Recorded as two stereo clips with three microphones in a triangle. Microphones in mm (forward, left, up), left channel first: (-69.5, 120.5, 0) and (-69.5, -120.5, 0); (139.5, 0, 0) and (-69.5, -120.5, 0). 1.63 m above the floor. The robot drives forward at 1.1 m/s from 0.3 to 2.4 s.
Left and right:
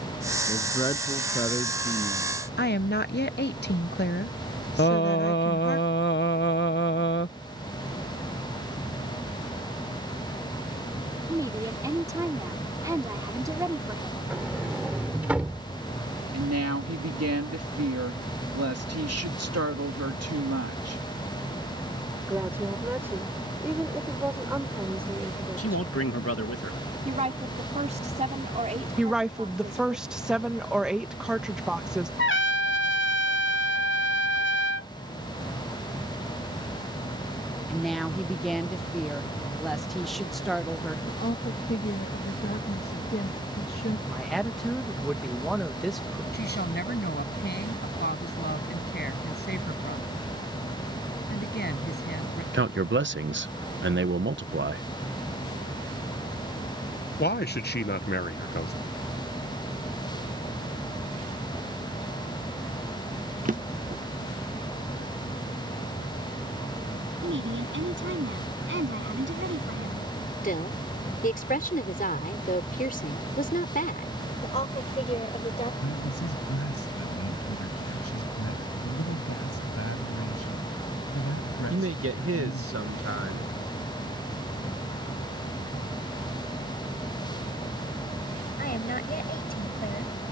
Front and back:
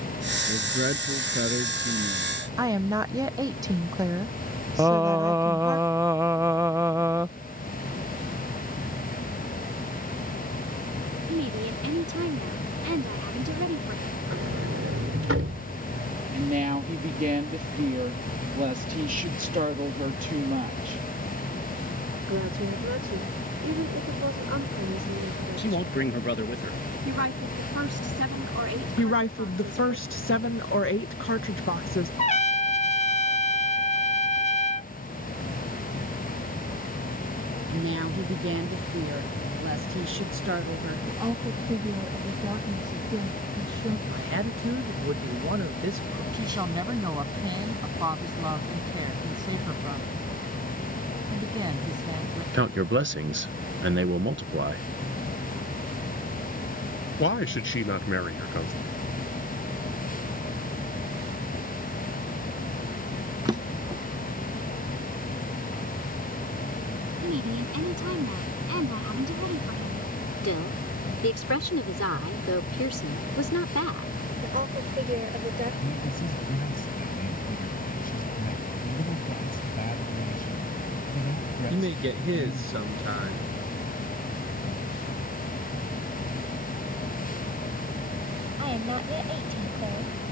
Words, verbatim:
The dreadful feathered female. I am not yet eighteen, Clara, so uh, that I can park. He may be at any time now, and I haven't it ready for him. And now he began to fear lest he should startle her too much. Glad to have met you, even if it was an unfriendly introduction. She won't bring her brother with her. He rifled the first seven or eight. He rifled the first seven or eight cartridge boxes. And now he began to fear lest he should startle her. The awful figure of the darkness of death had shown. My attitude would be one of this group. She shall never know a pang of father's love and care can save her from. And again his hand gripped. Count your blessings, and they will multiply. Why should she not marry her cousin? Maybe at any time now, and I haven't it ready for him. Still, the expression of his eye, though piercing, was not bad. The awful figure of the dark. It was his breast that made Peter catch his breath with a little gasp of adoration. For that breast. He may get his sometime. I am not yet eighteen, Clara.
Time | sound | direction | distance
0.5 | a man speaking | 160° left | ?
2.6 | a woman speaking | 135° left | ?
4.8 | singing | 135° left | ?
11.3 | a woman speaking | 165° right | ?
14.3 | a sliding door | 175° right | ?
16.3 | a woman speaking | 95° right | ?
22.3 | a woman speaking | 170° right | ?
25.6 | a man speaking | 75° left | ?
27.1 | a woman speaking | 150° right | ?
29.0 | a woman speaking | 5° right | ?
32.2 | a trumpet | 85° left | ?
37.7 | a woman speaking | straight behind | ?
41.1 | a woman speaking | 140° left | ?
44.1 | a man speaking | straight behind | ?
46.3 | a woman speaking | 135° left | ?
52.5 | a man speaking | 120° right | ?
57.2 | a man speaking | 55° left | ?
63.5 | a drawer | 90° right | ?
67.2 | a woman speaking | 130° right | ?
70.4 | a woman speaking | 35° left | ?
74.4 | a woman speaking | 155° left | ?
75.8 | a man speaking | 85° left | ?
81.7 | a man speaking | 115° right | ?
88.6 | a woman speaking | 145° left | ?